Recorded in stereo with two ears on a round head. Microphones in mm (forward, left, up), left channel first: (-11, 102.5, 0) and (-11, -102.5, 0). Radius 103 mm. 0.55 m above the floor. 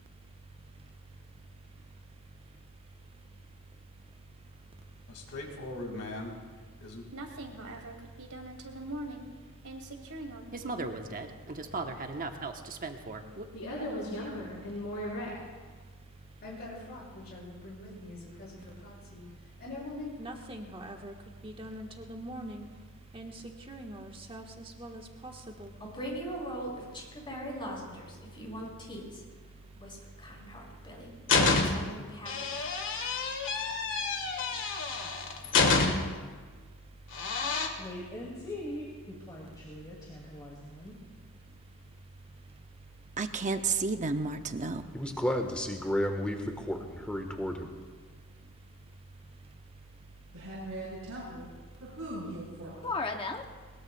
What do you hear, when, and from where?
5.1 s a man speaking: 70° left (ahead or behind), 4 m
7.1 s a woman speaking: 70° right (ahead or behind), 2.5 m
10.5 s a woman speaking: 40° right (ahead or behind), 1.2 m
13.5 s a woman speaking: 70° left (ahead or behind), 7 m
16.4 s a woman speaking: 45° left (ahead or behind), 7.5 m
20.2 s a woman speaking: 25° right (ahead or behind), 1.4 m
25.8 s a woman speaking: 25° left (ahead or behind), 5.5 m
31.3 s a door slam: 55° left (ahead or behind), 1.7 m
37.8 s a woman speaking: 20° left (ahead or behind), 2.5 m
43.2 s a woman speaking: 30° right (ahead or behind), 0.7 m
44.9 s a man speaking: 5° left (ahead or behind), 1.5 m
50.3 s a woman speaking: 65° right (ahead or behind), 7 m
52.8 s a woman speaking: 25° left (ahead or behind), 0.8 m